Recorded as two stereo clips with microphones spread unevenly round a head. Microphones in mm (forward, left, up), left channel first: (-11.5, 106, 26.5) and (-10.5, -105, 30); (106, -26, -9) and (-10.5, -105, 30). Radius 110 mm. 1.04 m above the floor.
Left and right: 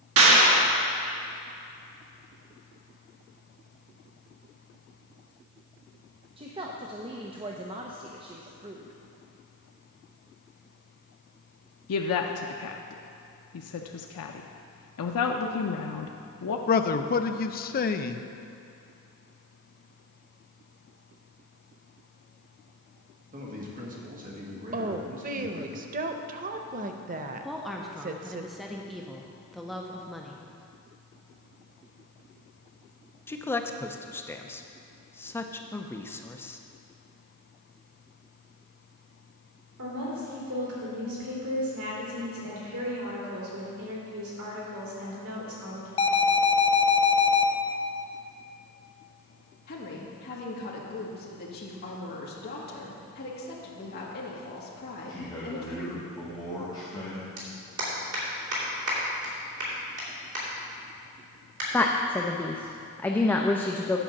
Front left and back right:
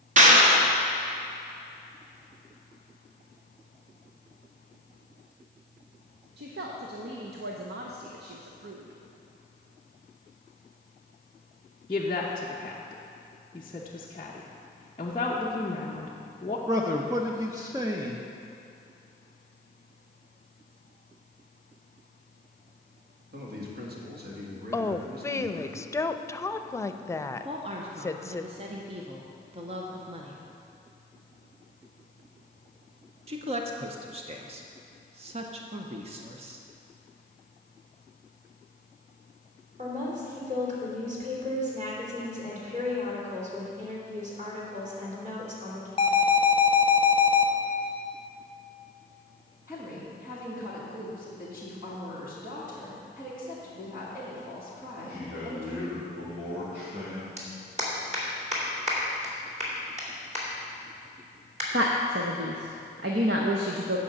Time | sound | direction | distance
0.2 | a clap | 110° right | 1.4 m
6.4 | a woman speaking | 155° right | 0.7 m
11.9 | a woman speaking | 95° left | 0.6 m
16.7 | a man speaking | 135° left | 0.5 m
23.3 | a man speaking | 140° right | 1.8 m
24.7 | a woman speaking | 35° right | 0.6 m
27.4 | a woman speaking | straight behind | 0.6 m
33.3 | a man speaking | 165° left | 0.6 m
39.8 | a woman speaking | 110° right | 3 m
46.0 | an alarm | 40° left | 0.8 m
49.7 | a woman speaking | 130° left | 1.6 m
55.1 | a man speaking | 160° left | 1.7 m
57.4 | a clap | 105° right | 2.5 m
61.7 | a woman speaking | 170° left | 0.5 m